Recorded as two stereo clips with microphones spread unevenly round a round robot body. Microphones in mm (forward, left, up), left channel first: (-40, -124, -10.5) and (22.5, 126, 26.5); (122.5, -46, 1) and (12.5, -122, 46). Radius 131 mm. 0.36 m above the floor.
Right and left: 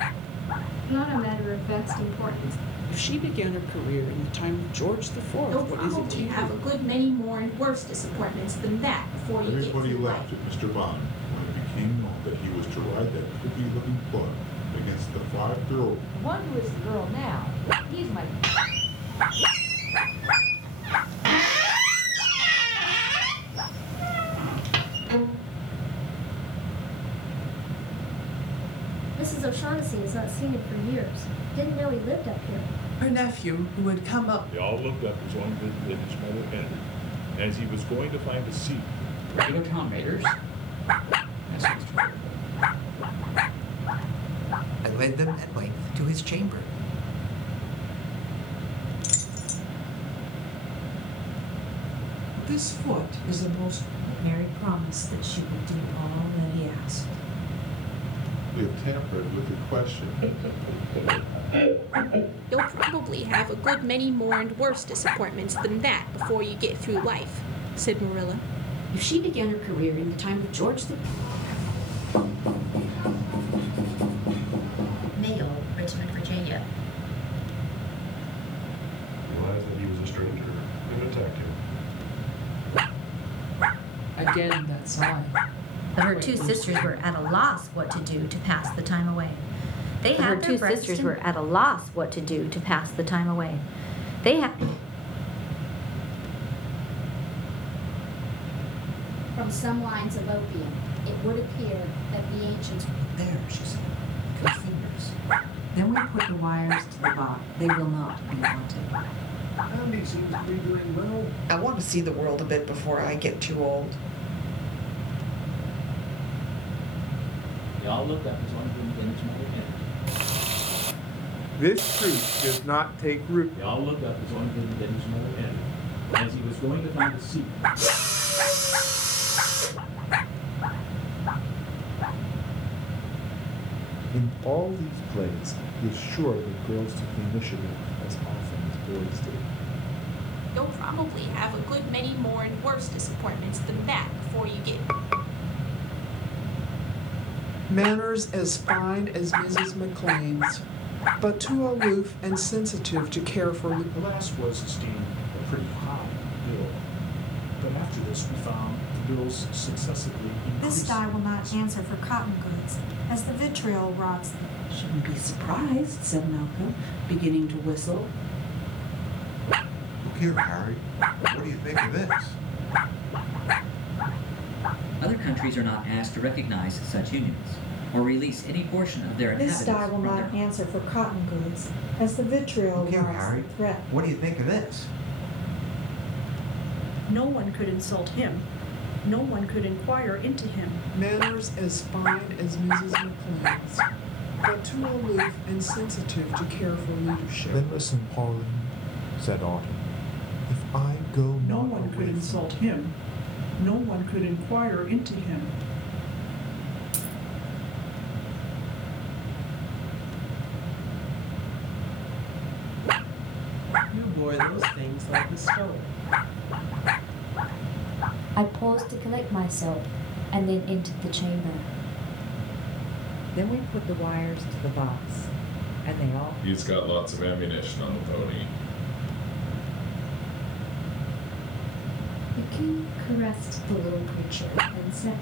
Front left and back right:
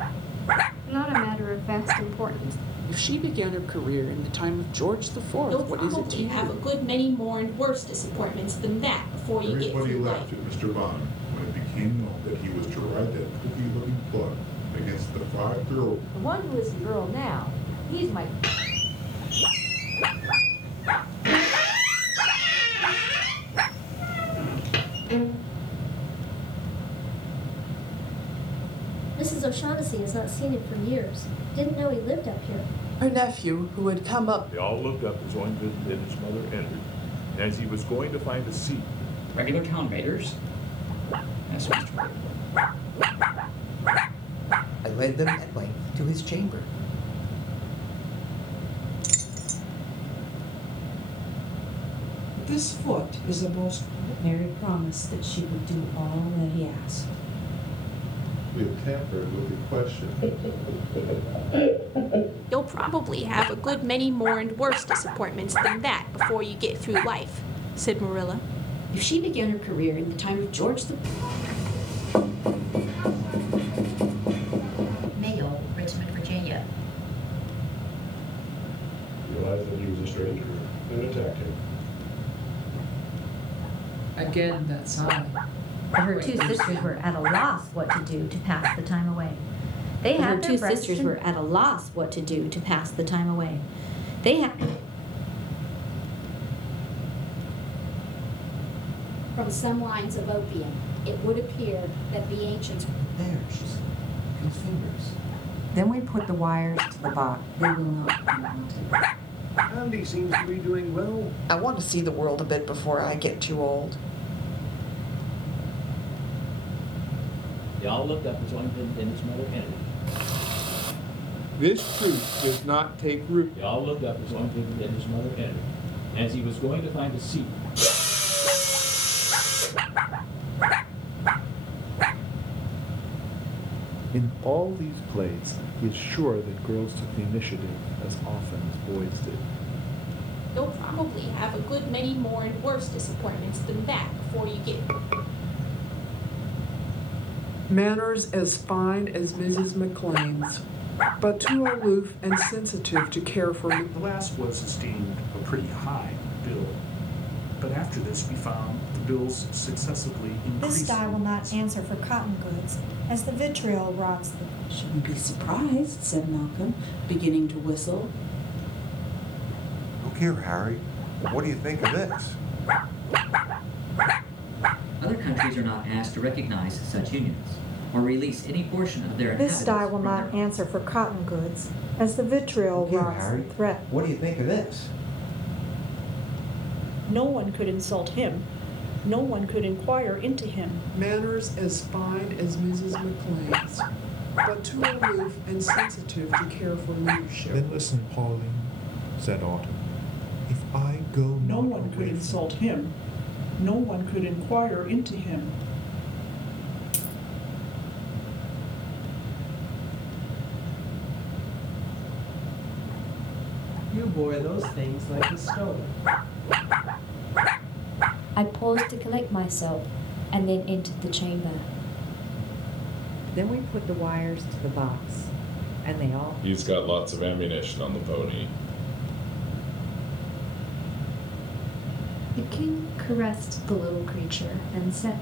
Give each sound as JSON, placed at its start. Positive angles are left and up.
{"t": 0.9, "sound": "a woman speaking", "azimuth_deg": -65, "distance_m": 4.5}
{"t": 2.9, "sound": "a woman speaking", "azimuth_deg": -80, "distance_m": 1.4}
{"t": 5.5, "sound": "a woman speaking", "azimuth_deg": -5, "distance_m": 4.5}
{"t": 9.4, "sound": "a man speaking", "azimuth_deg": -165, "distance_m": 3.5}
{"t": 16.1, "sound": "a woman speaking", "azimuth_deg": -25, "distance_m": 1.8}
{"t": 18.4, "sound": "a squeak", "azimuth_deg": 60, "distance_m": 1.8}
{"t": 25.1, "sound": "a violin", "azimuth_deg": 60, "distance_m": 1.9}
{"t": 29.2, "sound": "a woman speaking", "azimuth_deg": -10, "distance_m": 4.0}
{"t": 33.0, "sound": "a woman speaking", "azimuth_deg": -80, "distance_m": 1.9}
{"t": 34.5, "sound": "a man speaking", "azimuth_deg": 20, "distance_m": 1.3}
{"t": 39.4, "sound": "a man speaking", "azimuth_deg": 5, "distance_m": 6.5}
{"t": 44.8, "sound": "a man speaking", "azimuth_deg": 75, "distance_m": 1.5}
{"t": 49.0, "sound": "keys jangling", "azimuth_deg": -135, "distance_m": 1.3}
{"t": 52.4, "sound": "a woman speaking", "azimuth_deg": 15, "distance_m": 4.0}
{"t": 54.2, "sound": "a woman speaking", "azimuth_deg": 40, "distance_m": 1.7}
{"t": 58.5, "sound": "a man speaking", "azimuth_deg": 140, "distance_m": 2.5}
{"t": 60.2, "sound": "laughter", "azimuth_deg": 75, "distance_m": 1.8}
{"t": 62.5, "sound": "a woman speaking", "azimuth_deg": 75, "distance_m": 0.9}
{"t": 68.9, "sound": "a woman speaking", "azimuth_deg": 5, "distance_m": 4.0}
{"t": 71.0, "sound": "knocking", "azimuth_deg": -50, "distance_m": 5.5}
{"t": 75.2, "sound": "a woman speaking", "azimuth_deg": -155, "distance_m": 4.5}
{"t": 79.2, "sound": "a man speaking", "azimuth_deg": 70, "distance_m": 3.0}
{"t": 84.2, "sound": "a woman speaking", "azimuth_deg": -165, "distance_m": 3.5}
{"t": 86.0, "sound": "a woman speaking", "azimuth_deg": 120, "distance_m": 1.9}
{"t": 90.2, "sound": "a woman speaking", "azimuth_deg": -160, "distance_m": 1.1}
{"t": 94.6, "sound": "a thud", "azimuth_deg": 5, "distance_m": 6.5}
{"t": 99.4, "sound": "a woman speaking", "azimuth_deg": 0, "distance_m": 6.0}
{"t": 103.0, "sound": "a man speaking", "azimuth_deg": 135, "distance_m": 3.5}
{"t": 105.7, "sound": "a woman speaking", "azimuth_deg": -70, "distance_m": 3.5}
{"t": 107.5, "sound": "a woman speaking", "azimuth_deg": 170, "distance_m": 3.0}
{"t": 109.7, "sound": "a man speaking", "azimuth_deg": -50, "distance_m": 5.5}
{"t": 111.5, "sound": "a woman speaking", "azimuth_deg": 15, "distance_m": 1.8}
{"t": 117.8, "sound": "a man speaking", "azimuth_deg": -30, "distance_m": 7.5}
{"t": 120.1, "sound": "a running tap", "azimuth_deg": 145, "distance_m": 0.8}
{"t": 121.6, "sound": "a man speaking", "azimuth_deg": -135, "distance_m": 0.9}
{"t": 123.5, "sound": "a man speaking", "azimuth_deg": -10, "distance_m": 4.5}
{"t": 127.8, "sound": "a drill", "azimuth_deg": -5, "distance_m": 7.0}
{"t": 134.1, "sound": "a man speaking", "azimuth_deg": -45, "distance_m": 1.0}
{"t": 140.6, "sound": "a woman speaking", "azimuth_deg": 75, "distance_m": 2.5}
{"t": 144.9, "sound": "frying", "azimuth_deg": 175, "distance_m": 1.2}
{"t": 147.7, "sound": "a woman speaking", "azimuth_deg": -25, "distance_m": 1.9}
{"t": 153.9, "sound": "a man speaking", "azimuth_deg": -35, "distance_m": 5.0}
{"t": 160.6, "sound": "a woman speaking", "azimuth_deg": -105, "distance_m": 2.5}
{"t": 164.7, "sound": "a woman speaking", "azimuth_deg": -10, "distance_m": 5.5}
{"t": 170.0, "sound": "a man speaking", "azimuth_deg": -65, "distance_m": 2.5}
{"t": 175.0, "sound": "a man speaking", "azimuth_deg": -160, "distance_m": 4.0}
{"t": 179.3, "sound": "a woman speaking", "azimuth_deg": -55, "distance_m": 1.6}
{"t": 182.7, "sound": "a man speaking", "azimuth_deg": 60, "distance_m": 2.0}
{"t": 187.1, "sound": "a woman speaking", "azimuth_deg": -100, "distance_m": 1.9}
{"t": 190.9, "sound": "a woman speaking", "azimuth_deg": -140, "distance_m": 1.9}
{"t": 197.5, "sound": "a man speaking", "azimuth_deg": -155, "distance_m": 1.1}
{"t": 201.4, "sound": "a woman speaking", "azimuth_deg": 20, "distance_m": 4.0}
{"t": 206.9, "sound": "a dropped coin", "azimuth_deg": 0, "distance_m": 2.5}
{"t": 213.9, "sound": "a woman speaking", "azimuth_deg": 115, "distance_m": 3.0}
{"t": 218.4, "sound": "a woman speaking", "azimuth_deg": 0, "distance_m": 2.5}
{"t": 223.3, "sound": "a woman speaking", "azimuth_deg": -130, "distance_m": 1.1}
{"t": 226.4, "sound": "a man speaking", "azimuth_deg": -95, "distance_m": 1.9}
{"t": 232.4, "sound": "a woman speaking", "azimuth_deg": -45, "distance_m": 5.0}